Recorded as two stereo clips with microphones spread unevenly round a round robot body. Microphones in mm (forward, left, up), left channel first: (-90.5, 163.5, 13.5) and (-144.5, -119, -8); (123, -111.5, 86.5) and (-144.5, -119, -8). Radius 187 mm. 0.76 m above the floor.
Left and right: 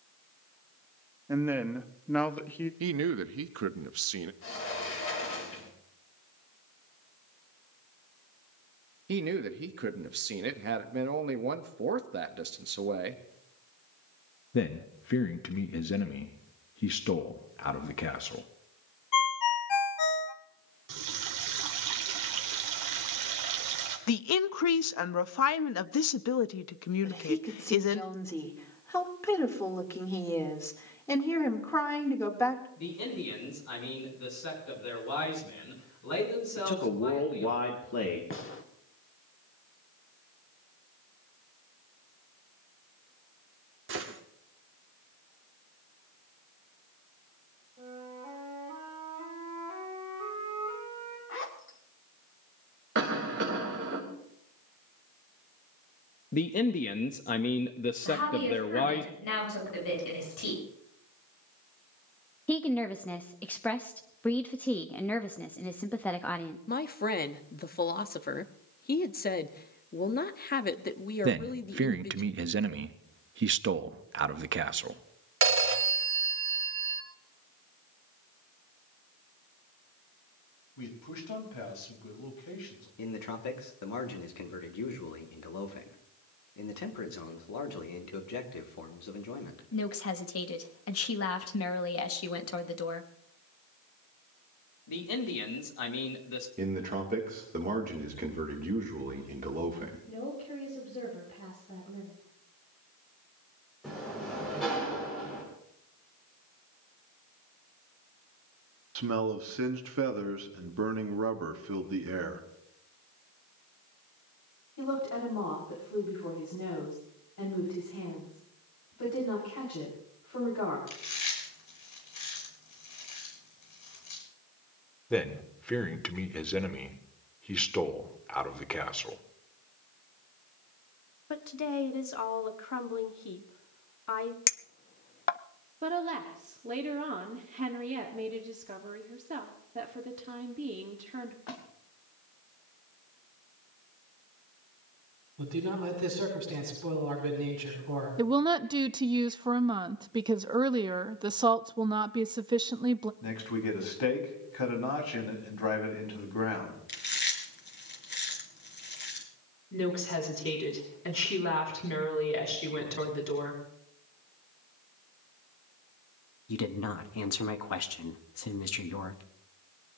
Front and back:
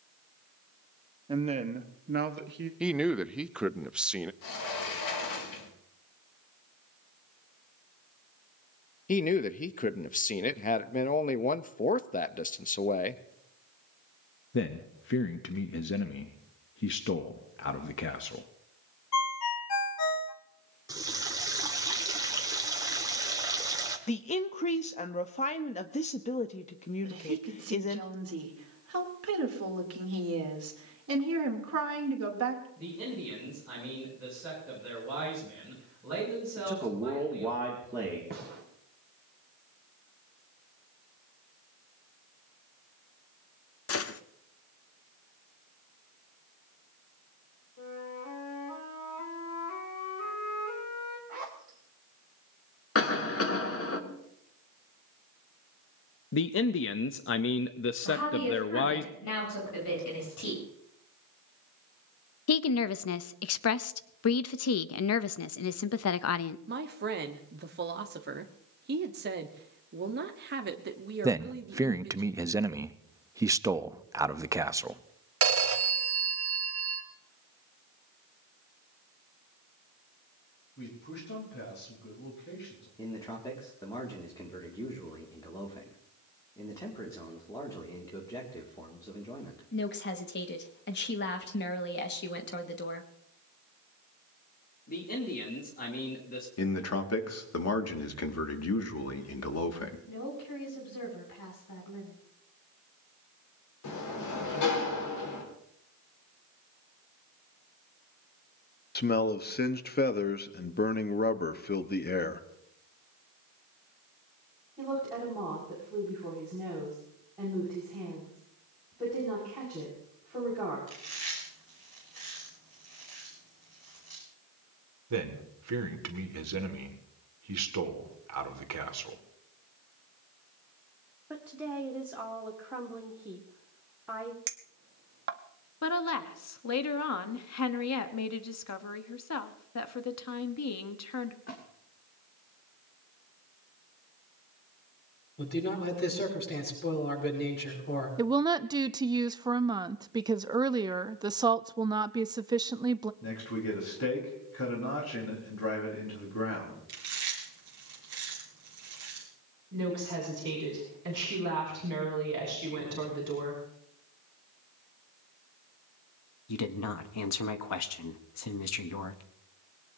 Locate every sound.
1.3 s a man speaking: 165° right, 0.9 m; by 2.7 s 160° left, 1.4 m
2.8 s a man speaking: 110° right, 0.6 m
4.4 s a sliding door: 25° left, 2 m
9.1 s a man speaking: 75° right, 0.7 m
14.5 s a man speaking: 55° left, 0.6 m
19.1 s a ringtone: 50° left, 0.9 m
20.9 s a running tap: 105° right, 1.8 m
24.1 s a woman speaking: 80° left, 0.5 m
27.0 s a woman speaking: 160° left, 2.5 m
32.8 s a man speaking: 100° left, 7.5 m
36.6 s a man speaking: 105° left, 1.9 m
38.3 s a gunshot: 125° left, 2.0 m
43.9 s a gunshot: 45° right, 1.0 m
47.8 s a flute: 30° right, 3.5 m
51.3 s a zipper: 125° left, 2.5 m
53.0 s a cough: 40° right, 2.5 m
56.3 s a man speaking: 40° left, 0.5 m
58.0 s a woman speaking: 45° left, 9.5 m
62.5 s a woman speaking: 10° right, 0.6 m
66.7 s a man speaking: 140° left, 1.0 m
71.2 s a man speaking: 125° right, 0.7 m
75.4 s a phone ringing: 145° right, 2.5 m
80.8 s a man speaking: 65° left, 3.5 m
83.0 s a man speaking: 90° left, 1.9 m
89.7 s a woman speaking: 65° left, 1.3 m
94.9 s a man speaking: 75° left, 2.5 m
96.6 s a man speaking: 35° right, 2.0 m
100.1 s a woman speaking: 5° left, 7 m
103.8 s a sliding door: 10° right, 4.5 m
109.0 s a man speaking: 65° right, 1.1 m
114.8 s a woman speaking: 105° left, 5 m
120.9 s chewing: 90° left, 6 m
125.1 s a man speaking: 165° left, 2 m
131.3 s a woman speaking: 105° left, 1.6 m
134.5 s a clink: 140° left, 0.6 m
135.8 s a woman speaking: 35° right, 1.2 m
141.5 s a splash: 70° left, 2.5 m
145.4 s a man speaking: 55° right, 5.5 m
148.2 s a woman speaking: 160° right, 0.6 m
153.2 s a man speaking: 55° left, 4 m
156.9 s chewing: 130° left, 3 m
159.7 s a woman speaking: 125° left, 5.5 m
166.5 s a woman speaking: 40° left, 0.9 m